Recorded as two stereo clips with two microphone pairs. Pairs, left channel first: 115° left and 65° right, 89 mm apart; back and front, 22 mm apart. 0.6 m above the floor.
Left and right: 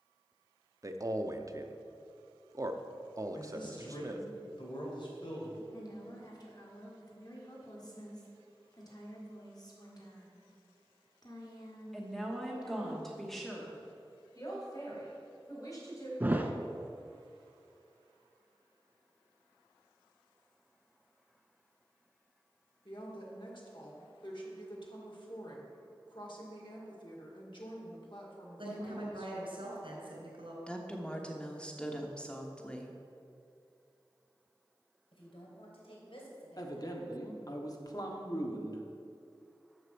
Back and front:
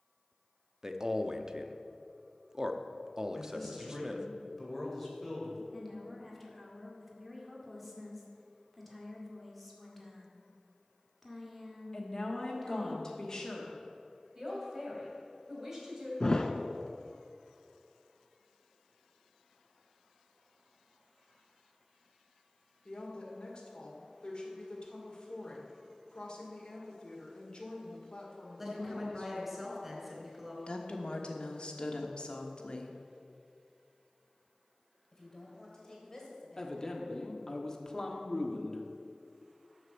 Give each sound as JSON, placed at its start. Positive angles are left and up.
{"t": 0.8, "sound": "a man speaking", "azimuth_deg": -50, "distance_m": 0.7}
{"t": 3.4, "sound": "a man speaking", "azimuth_deg": 90, "distance_m": 2.5}
{"t": 5.7, "sound": "a woman speaking", "azimuth_deg": 90, "distance_m": 1.9}
{"t": 11.9, "sound": "a woman speaking", "azimuth_deg": -160, "distance_m": 1.2}
{"t": 14.3, "sound": "a man speaking", "azimuth_deg": 65, "distance_m": 3.5}
{"t": 16.2, "sound": "a thud", "azimuth_deg": -130, "distance_m": 0.8}
{"t": 22.9, "sound": "a woman speaking", "azimuth_deg": 130, "distance_m": 1.9}
{"t": 28.6, "sound": "a woman speaking", "azimuth_deg": -80, "distance_m": 3.0}
{"t": 30.7, "sound": "a woman speaking", "azimuth_deg": -170, "distance_m": 1.1}
{"t": 35.1, "sound": "a woman speaking", "azimuth_deg": 110, "distance_m": 2.0}
{"t": 36.6, "sound": "a man speaking", "azimuth_deg": 125, "distance_m": 1.1}